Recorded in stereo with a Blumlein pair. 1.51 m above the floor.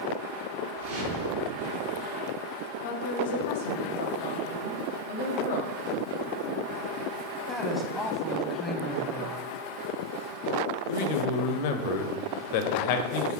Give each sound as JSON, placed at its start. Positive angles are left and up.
{"t": 0.8, "sound": "a whoosh", "azimuth_deg": -60, "distance_m": 1.2}
{"t": 2.8, "sound": "a woman speaking", "azimuth_deg": 55, "distance_m": 0.6}
{"t": 7.5, "sound": "a woman speaking", "azimuth_deg": 5, "distance_m": 0.7}
{"t": 10.9, "sound": "a man speaking", "azimuth_deg": 50, "distance_m": 0.5}